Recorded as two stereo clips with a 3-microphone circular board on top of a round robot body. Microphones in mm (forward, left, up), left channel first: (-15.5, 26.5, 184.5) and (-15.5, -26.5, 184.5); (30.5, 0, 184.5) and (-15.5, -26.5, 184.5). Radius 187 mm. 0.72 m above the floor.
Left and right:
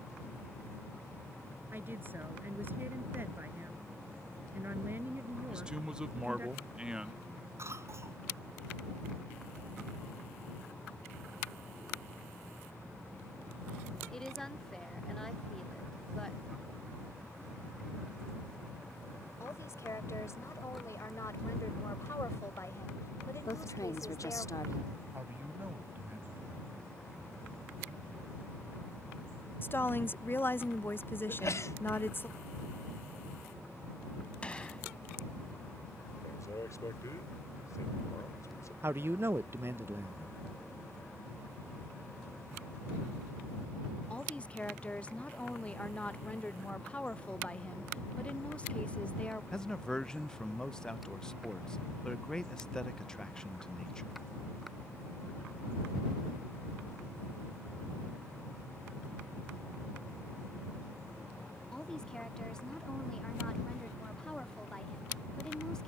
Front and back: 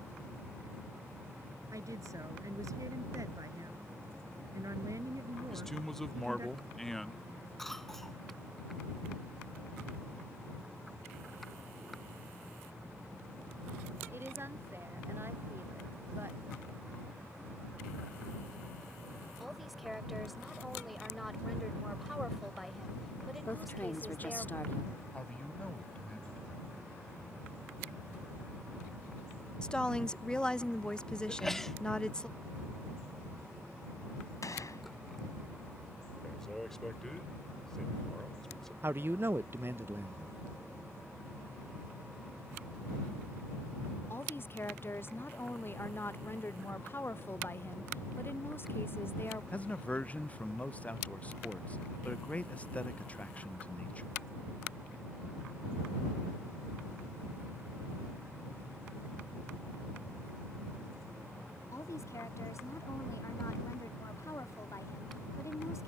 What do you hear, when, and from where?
1.7 s a woman speaking: 140° right
5.5 s a man speaking: 45° right
7.6 s a cough: 55° right
14.1 s a woman speaking: 170° left
19.4 s a woman speaking: 125° left
23.4 s a woman speaking: 85° left
25.1 s a man speaking: 35° right
29.6 s a woman speaking: 95° left
31.3 s a sneeze: 115° left
34.4 s a gunshot: 20° left
36.2 s a man speaking: 115° left
38.8 s a man speaking: 120° right
44.1 s a woman speaking: 35° left
49.5 s a man speaking: 30° left
61.7 s a woman speaking: 15° left